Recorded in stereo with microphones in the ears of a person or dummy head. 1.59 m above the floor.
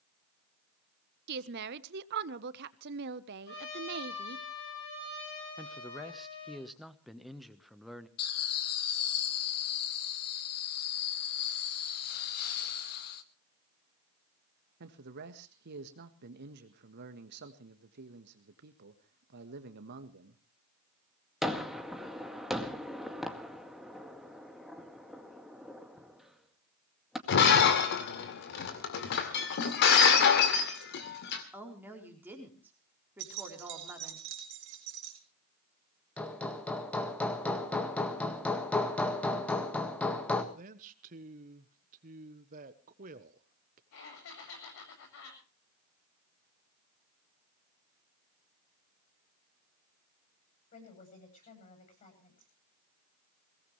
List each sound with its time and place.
1.3 s a woman speaking: 50° right (ahead or behind), 1.0 m
3.5 s a trumpet: 60° left (ahead or behind), 7.5 m
5.6 s a man speaking: 10° right (ahead or behind), 1.2 m
8.2 s laughter: 70° left (ahead or behind), 2 m
14.8 s a man speaking: 65° right (ahead or behind), 1.4 m
21.4 s a gunshot: 10° left (ahead or behind), 2.0 m
27.3 s breaking glass: 55° left (ahead or behind), 2 m
31.5 s a woman speaking: 20° right (ahead or behind), 4 m
33.2 s keys jangling: 75° right (ahead or behind), 3.5 m
36.2 s hammering: centre (ahead or behind), 1.9 m
40.5 s a man speaking: 35° right (ahead or behind), 1.1 m
43.9 s laughter: 70° left (ahead or behind), 7.5 m
50.7 s a woman speaking: 35° left (ahead or behind), 9 m